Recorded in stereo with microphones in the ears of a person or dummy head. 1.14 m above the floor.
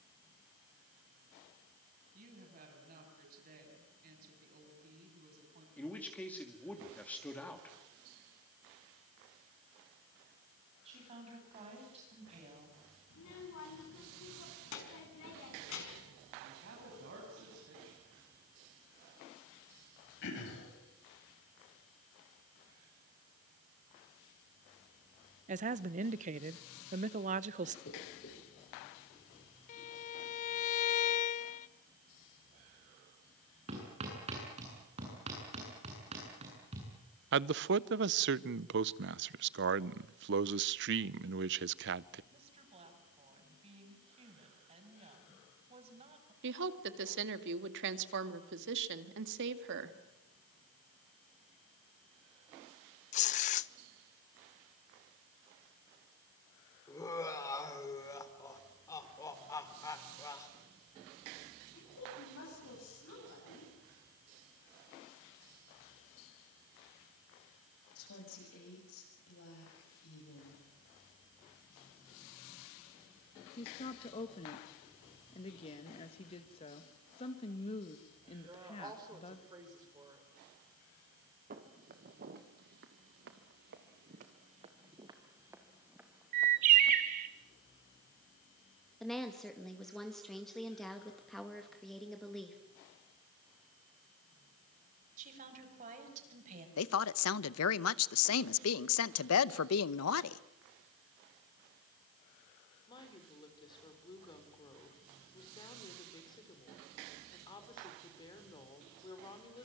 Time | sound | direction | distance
2.1 | a woman speaking | 50° right (ahead or behind) | 7.5 m
5.8 | a man speaking | 10° left (ahead or behind) | 2.5 m
10.8 | a woman speaking | 30° right (ahead or behind) | 9.5 m
13.1 | a child speaking | 70° left (ahead or behind) | 6 m
16.4 | a man speaking | 55° right (ahead or behind) | 8 m
20.2 | throat clearing | 65° left (ahead or behind) | 9.5 m
25.5 | a woman speaking | 35° right (ahead or behind) | 0.8 m
27.9 | a dropped coin | 60° left (ahead or behind) | 10 m
29.7 | a violin | 40° left (ahead or behind) | 0.6 m
33.7 | hammering | 35° right (ahead or behind) | 8.5 m
37.3 | a man speaking | 60° right (ahead or behind) | 0.7 m
42.3 | a woman speaking | 35° right (ahead or behind) | 6.5 m
46.4 | a woman speaking | 70° right (ahead or behind) | 2.0 m
53.1 | tearing paper | 35° left (ahead or behind) | 0.6 m
56.9 | laughter | 15° left (ahead or behind) | 3.5 m
61.7 | a woman speaking | 80° left | 9 m
68.0 | a woman speaking | 80° left | 8 m
73.6 | a woman speaking | 30° left (ahead or behind) | 1.5 m
78.5 | a woman speaking | 25° right (ahead or behind) | 4.5 m
81.5 | footsteps | 45° right (ahead or behind) | 3 m
86.3 | a bird | 45° right (ahead or behind) | 1.6 m
89.0 | a woman speaking | centre (ahead or behind) | 2.0 m
95.2 | a woman speaking | 45° right (ahead or behind) | 7 m
96.8 | a woman speaking | 80° left | 0.9 m
102.9 | a woman speaking | 25° left (ahead or behind) | 3.5 m